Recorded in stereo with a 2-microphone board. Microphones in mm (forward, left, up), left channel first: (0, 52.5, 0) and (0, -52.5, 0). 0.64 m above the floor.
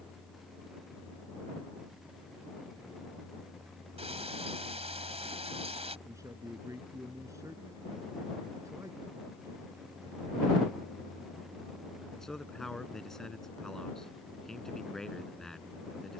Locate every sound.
4.0 s frying: 80° right
6.1 s a man speaking: 30° right (ahead or behind)
12.1 s a man speaking: 5° left (ahead or behind)